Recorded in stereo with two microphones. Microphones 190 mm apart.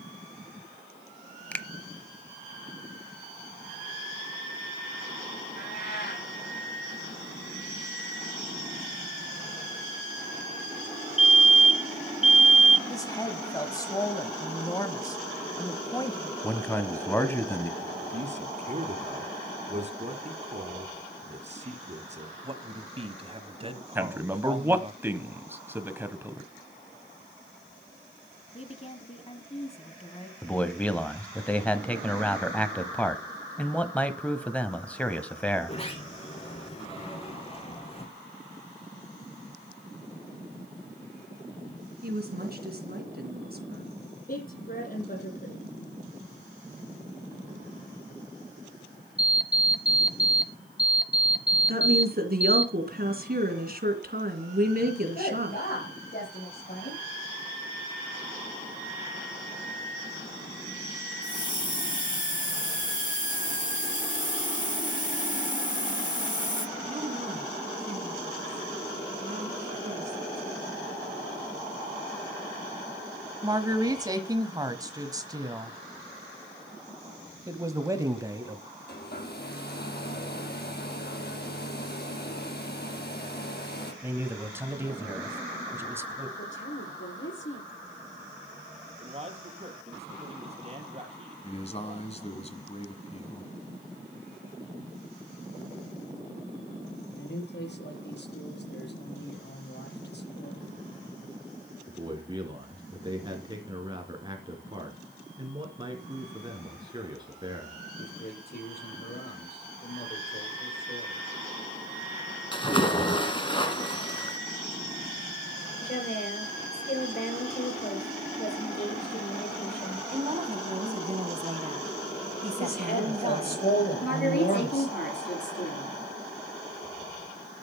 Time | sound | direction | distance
1.5 | a finger snap | 5° left (ahead or behind) | 0.8 m
5.5 | a cat meowing | 55° left (ahead or behind) | 6 m
11.2 | a fire alarm | 5° right (ahead or behind) | 2 m
12.9 | a woman speaking | 20° left (ahead or behind) | 0.9 m
16.4 | a man speaking | 10° left (ahead or behind) | 1.1 m
17.8 | a man speaking | 35° right (ahead or behind) | 1.7 m
22.4 | a man speaking | 30° right (ahead or behind) | 1.2 m
23.9 | a man speaking | 10° right (ahead or behind) | 1.1 m
28.5 | a woman speaking | 35° left (ahead or behind) | 1.5 m
30.4 | a man speaking | 5° left (ahead or behind) | 1.1 m
35.6 | a sliding door | 30° left (ahead or behind) | 2.5 m
42.0 | a woman speaking | 55° right (ahead or behind) | 3 m
44.3 | a woman speaking | 50° left (ahead or behind) | 6.5 m
49.2 | an alarm clock | 5° right (ahead or behind) | 1.0 m
51.7 | a woman speaking | 55° right (ahead or behind) | 3 m
55.1 | a woman speaking | 50° left (ahead or behind) | 6.5 m
61.2 | a hiss | 45° left (ahead or behind) | 1.0 m
66.8 | a woman speaking | 35° right (ahead or behind) | 2 m
73.4 | a woman speaking | 20° right (ahead or behind) | 1.0 m
77.5 | a man speaking | 15° right (ahead or behind) | 0.9 m
78.9 | a hair dryer | 60° left (ahead or behind) | 4.5 m
84.0 | a man speaking | 10° right (ahead or behind) | 1.3 m
86.4 | a woman speaking | 80° left | 7 m
89.0 | a man speaking | 35° right (ahead or behind) | 5 m
91.4 | a man speaking | 35° left (ahead or behind) | 1.6 m
97.1 | a man speaking | 65° left (ahead or behind) | 5.5 m
101.9 | a man speaking | 25° right (ahead or behind) | 2.5 m
108.0 | a man speaking | 55° left (ahead or behind) | 6 m
112.5 | a splash | 25° left (ahead or behind) | 1.7 m
115.8 | a woman speaking | 50° left (ahead or behind) | 5.5 m
120.1 | a woman speaking | 35° right (ahead or behind) | 1.4 m
122.6 | a woman speaking | 55° left (ahead or behind) | 6 m
124.0 | a woman speaking | 65° left (ahead or behind) | 4.5 m